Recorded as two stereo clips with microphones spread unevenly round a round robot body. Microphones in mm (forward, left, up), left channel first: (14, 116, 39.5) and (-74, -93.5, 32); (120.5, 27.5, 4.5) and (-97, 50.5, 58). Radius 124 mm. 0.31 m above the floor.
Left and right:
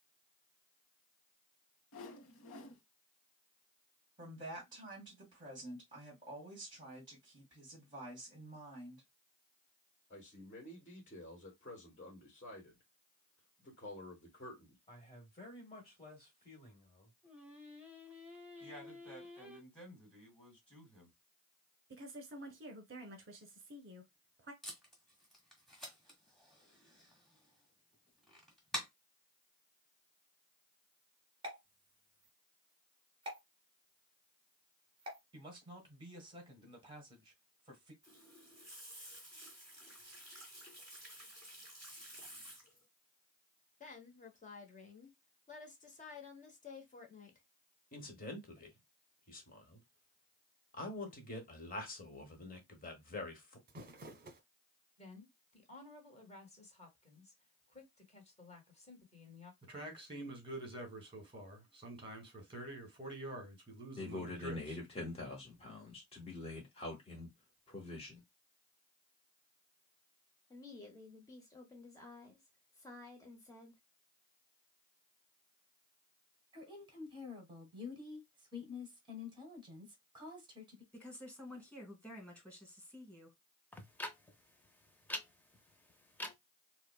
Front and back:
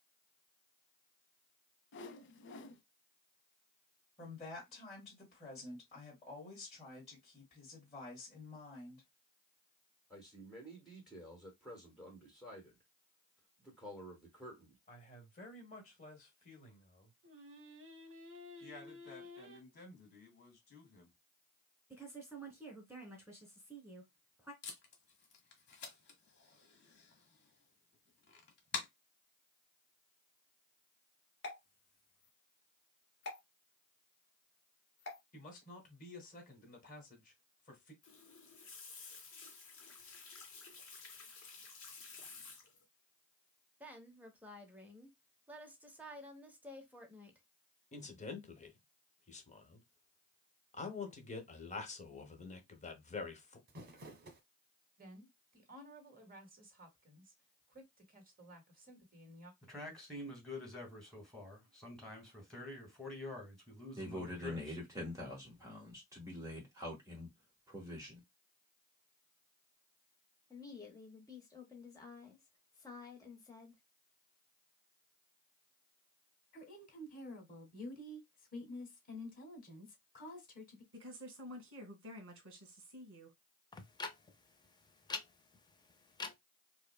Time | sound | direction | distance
1.9 | a whoosh | 30° left | 0.6 m
4.2 | a woman speaking | 45° right | 2.5 m
10.1 | a man speaking | 60° left | 1.7 m
14.9 | a man speaking | 10° left | 1.8 m
17.2 | singing | 165° left | 1.2 m
18.6 | a man speaking | 20° right | 2.5 m
21.9 | a woman speaking | 85° right | 1.3 m
24.6 | tape being pulled | 20° right | 1.5 m
31.4 | a pop | 45° right | 1.3 m
35.3 | a man speaking | 45° right | 1.9 m
38.0 | a running tap | 20° right | 2.5 m
43.8 | a woman speaking | 75° left | 1.1 m
47.9 | a man speaking | 25° left | 1.3 m
53.7 | crumpling | 140° right | 0.8 m
55.0 | a woman speaking | 120° left | 1.8 m
59.6 | a man speaking | 70° right | 1.7 m
64.0 | a man speaking | 85° left | 1.4 m
70.5 | a woman speaking | straight ahead | 0.9 m
76.5 | a woman speaking | 45° right | 1.8 m
80.9 | a woman speaking | 150° left | 1.8 m
83.7 | ticking | 10° right | 0.6 m